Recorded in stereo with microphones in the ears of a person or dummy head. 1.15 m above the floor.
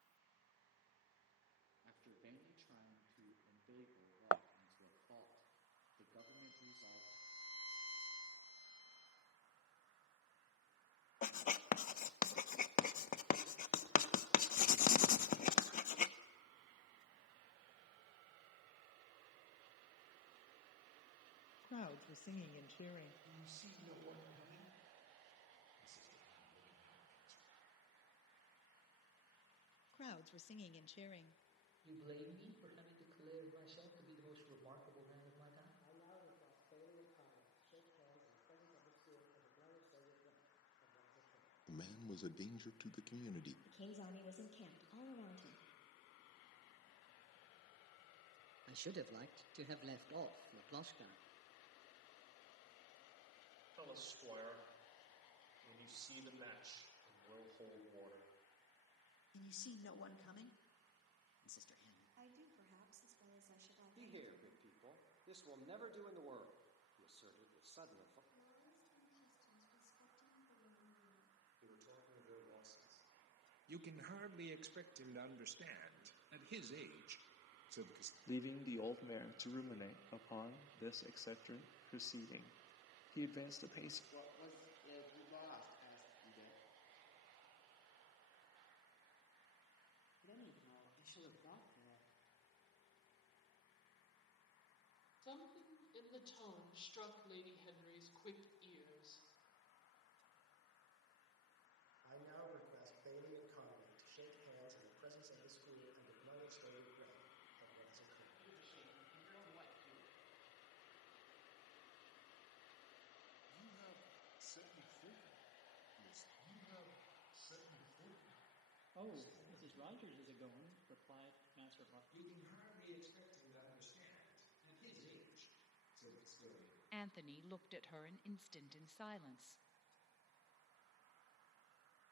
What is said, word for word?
After vainly trying to inveigle Locke into a fault, the government resolved Crowds were singing and cheering. You see no one coming? Crowds were singing and cheering. You blame me for having declared myself to be the most remarkable man of my time? I allow the prosperity of time, shake hands, and presence of the spirit of the brother service of the king. The man was a danger to the community. The king's army was encamped all around him. I should have liked to have left off for Ploshka. Tell us, Squire, when you see the match, the world hold water. And you see no one coming? And Sister Hannah. I do, perhaps, as well as I should all. Be here, good people. This will never do in the world, he asserted with sudden authority. They were talking of their losses. You can hardly expect him to understand at his age. So because leaving the old man to ruminate upon this eccentric proceeding, he advanced a pace. What was it you lost, asked Edith. Anyhow, I should have got there. Something in the tone struck Lady Henry's quick ears. I now request Bailey and Conway to shake hands in the presence of the school and acknowledge their regret of what has occurred. It's a shame. Your own wife, too. You have set me free. Yes, you have set me free. Oh, Missus Rogers is a going, replied Master Locke. You can hardly expect him to understand at his age, said the story. Anthony looked at her an instant in silence.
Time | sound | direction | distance
1.8 | a man speaking | 55° right (ahead or behind) | 2.0 m
6.2 | a violin | 30° left (ahead or behind) | 5 m
11.2 | writing | 40° left (ahead or behind) | 0.6 m
21.6 | a woman speaking | 35° left (ahead or behind) | 0.9 m
23.2 | a man speaking | 50° right (ahead or behind) | 3 m
29.9 | a woman speaking | 35° left (ahead or behind) | 0.8 m
31.8 | a man speaking | 25° right (ahead or behind) | 4 m
35.8 | a man speaking | 30° left (ahead or behind) | 3.5 m
41.7 | a man speaking | 25° left (ahead or behind) | 0.8 m
43.6 | a woman speaking | 35° left (ahead or behind) | 2 m
48.7 | a man speaking | 40° right (ahead or behind) | 0.9 m
53.8 | a man speaking | 20° right (ahead or behind) | 4 m
59.3 | a man speaking | 65° left (ahead or behind) | 2 m
62.2 | a woman speaking | 55° right (ahead or behind) | 3 m
64.0 | a man speaking | 30° right (ahead or behind) | 2.5 m
68.3 | a woman speaking | 80° left | 5 m
71.6 | a man speaking | 50° right (ahead or behind) | 4.5 m
73.7 | a man speaking | 55° right (ahead or behind) | 1.4 m
78.3 | a man speaking | 25° left (ahead or behind) | 1.3 m
84.1 | a woman speaking | 50° left (ahead or behind) | 3.5 m
90.2 | a woman speaking | 40° left (ahead or behind) | 3.5 m
95.2 | a woman speaking | 30° left (ahead or behind) | 5 m
102.0 | a man speaking | 80° right | 5.5 m
108.4 | a man speaking | 5° left (ahead or behind) | 6 m
113.5 | a man speaking | 55° left (ahead or behind) | 2 m
116.4 | a man speaking | 20° left (ahead or behind) | 5.5 m
119.0 | a man speaking | 35° right (ahead or behind) | 2 m
122.1 | a man speaking | 65° left (ahead or behind) | 8.5 m
126.9 | a woman speaking | 5° left (ahead or behind) | 0.7 m